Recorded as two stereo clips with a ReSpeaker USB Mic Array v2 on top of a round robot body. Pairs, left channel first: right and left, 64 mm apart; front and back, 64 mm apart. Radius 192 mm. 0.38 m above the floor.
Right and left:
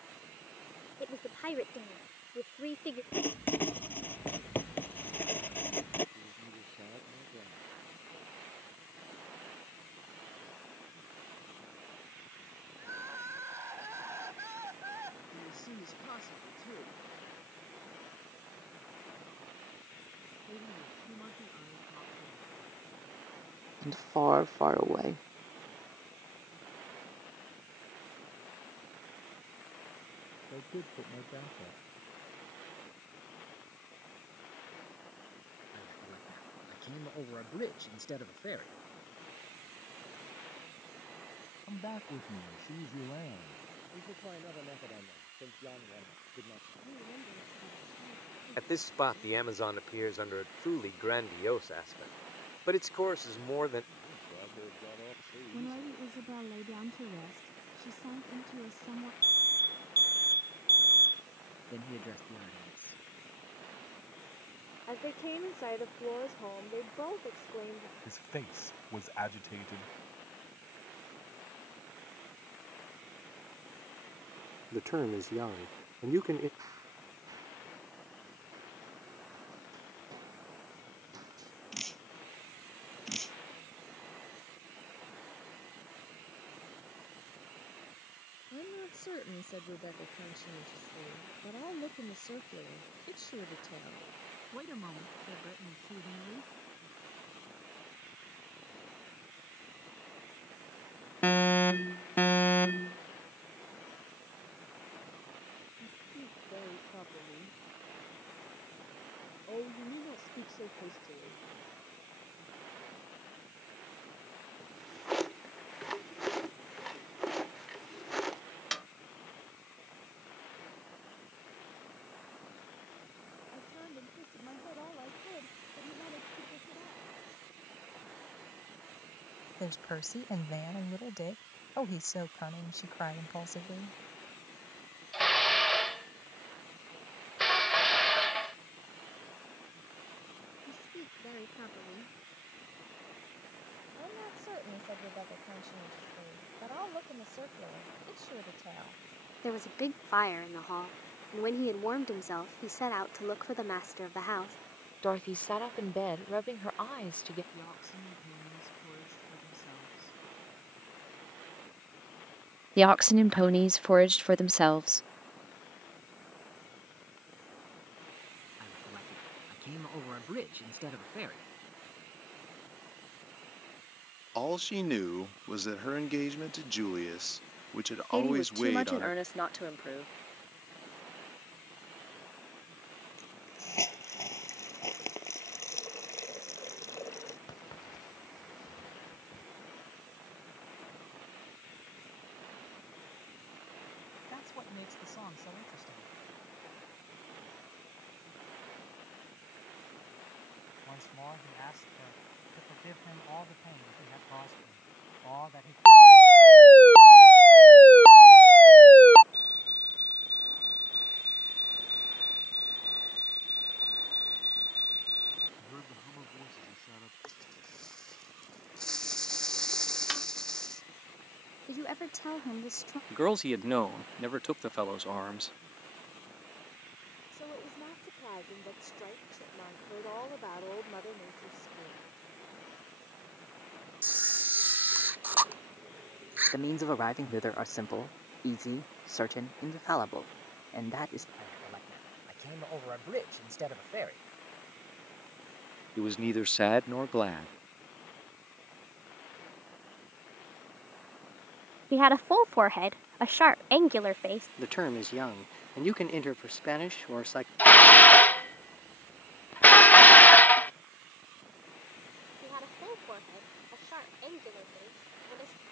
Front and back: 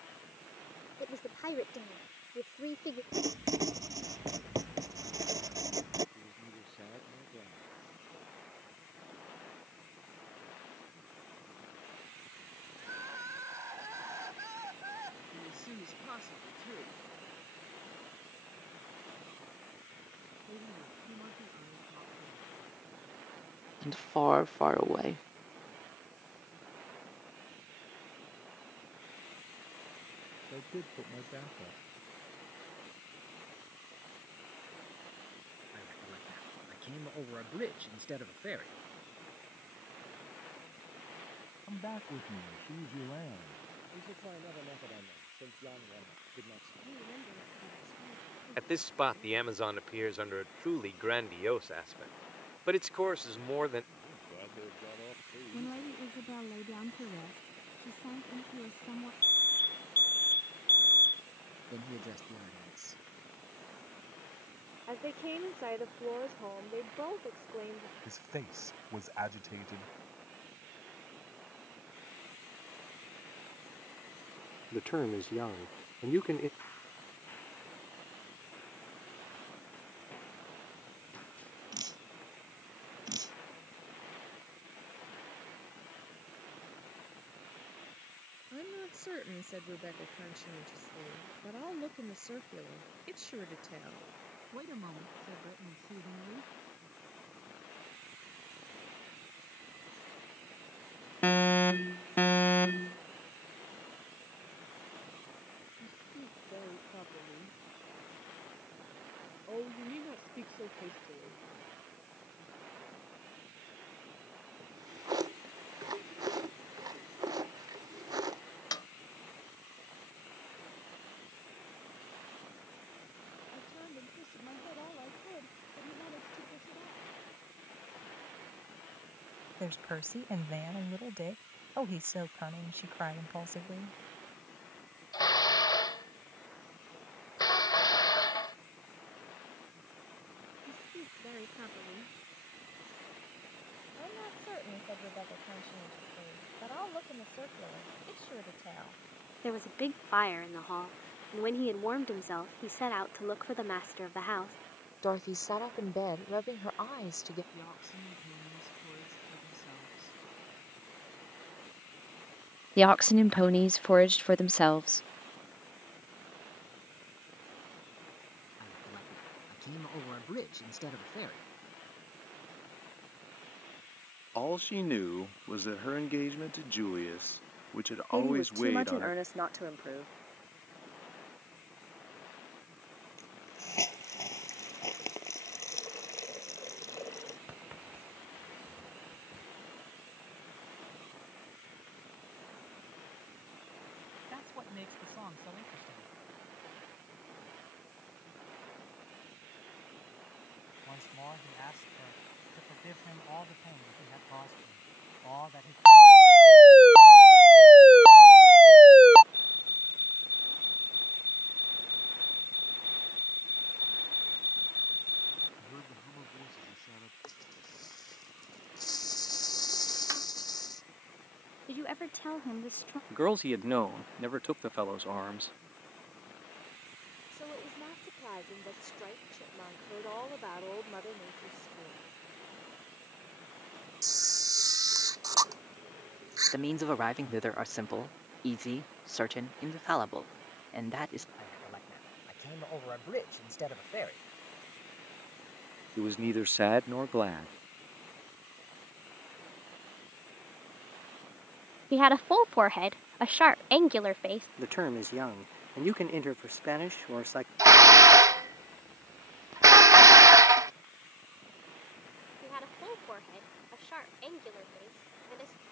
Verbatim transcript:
It was the pirate dance, with three figures. There was neither shout nor growl. As soon as possible, too. Waiting with two monkey eyes talked to and far, far away. I did put my back up. I recollect now. I came over a bridge instead of a ferry. Come back with me and choose your land. We should try another method on them, since Jan one did not. At this spot, the Amazon appears under a truly grandiose aspect. But its course is more than... I'm glad they've got off sea. When Lady Isabel lay down to rest, she sank into a somewhat... Then he addressed the audience. As they came in sight of Flora's home, they both exclaimed... His face was agitated. The term is young, and you can... I'm not certain, said Rebecca conscientiously, but I'll look in the circular. It's sure to tell. Wait a moment, said Brittany soothingly. You speak very properly. Oh, you need not speak so hastily. I turned and twisted my head all I could, but he managed to push it up. There's Percy and Van and little Dick. Oh, he's so cunning, she cried impulsively. You speak very properly. I'm not certain, said Rebecca conscientiously, but I'll look in the circular. It's sure to tell. There was a big fire in the hall, and when he had warmed himself, he set out to look for the master of the house. Dorothy sat up in bed, rubbing her eyes to get... The oxen and ponies foraged for themselves. The oxen and ponies foraged for themselves. I recollect now. I came over a bridge instead of a ferry. All she knew was that her engagement to Julius, which had Katie always weighed on her... Katie was too much in earnest not to improve. That's what makes the song so interesting. Once more he asked her to forgive him all the pain he had caused her, all that he... She heard the hum of voices and sat up. Did you ever tell him the strong... The girls he had known never took the fellow's arms. So it was not surprising that Striped Chipmunk heard all about Old Mother Nature's sport. The means of arriving thither are simple, easy, certain, infallible, and that is... I recollect now. I came over a bridge instead of a ferry. He was neither sad nor glad. He had a full forehead, a sharp, angular face. The term is young, and you can enter for Spanish or psych... He had a full forehead, a sharp, angular face, and a...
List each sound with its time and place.
1.0 s a woman speaking: 25° right
3.1 s writing: 150° right
6.2 s a man speaking: 85° left
12.8 s crying: 140° left
15.3 s a woman speaking: 100° right
20.5 s a woman speaking: 175° right
23.8 s a woman speaking: 85° left
30.5 s a man speaking: 75° right
35.7 s a man speaking: 110° right
41.7 s a man speaking: 55° right
43.9 s a man speaking: 155° left
46.8 s a woman speaking: 85° right
48.6 s a man speaking: 105° right
53.9 s a man speaking: 50° right
55.5 s a woman speaking: 60° left
59.2 s an alarm: 55° left
61.7 s a man speaking: 155° right
64.9 s a woman speaking: 130° right
68.0 s a man speaking: 140° right
74.7 s a man speaking: 65° left
76.6 s running footsteps: 55° left; by 81.5 s 70° left
81.7 s dripping: 175° right
88.5 s a woman speaking: 100° right
94.5 s a man speaking: 175° left
101.2 s an alarm: 45° right
105.8 s a woman speaking: 30° right
109.5 s a woman speaking: 110° right
114.6 s a drawer: straight behind
118.7 s a snare drum: straight ahead
123.5 s a woman speaking: 30° right
129.6 s a woman speaking: 125° right
135.1 s dishes clattering: straight ahead
140.7 s a woman speaking: 130° right
144.0 s a woman speaking: 70° left
149.4 s a woman speaking: 55° right
155.0 s a woman speaking: 20° right
157.5 s a woman speaking: 45° right
162.8 s a woman speaking: 40° left
168.6 s a man speaking: 25° left
174.3 s a man speaking: straight ahead
178.1 s a woman speaking: 170° right
183.2 s a hiss: 45° right
187.5 s footsteps: 110° right
194.3 s a man speaking: 115° right
200.8 s a man speaking: 50° right
205.8 s a fire alarm: 125° right
209.3 s a fire alarm: 30° right
215.6 s a man speaking: 10° right
217.2 s a rattle: 10° right
220.1 s a snare drum: 170° left
221.7 s a woman speaking: 55° right
223.1 s a man speaking: 155° left
227.3 s a woman speaking: 80° right
234.0 s a camera shutter: 155° left
236.5 s a man speaking: 90° right
241.4 s a man speaking: 45° left
246.0 s a man speaking: 155° right
251.9 s a woman speaking: 125° left
254.6 s a man speaking: 155° right
257.6 s dishes clattering: 150° right
262.4 s a woman speaking: 80° left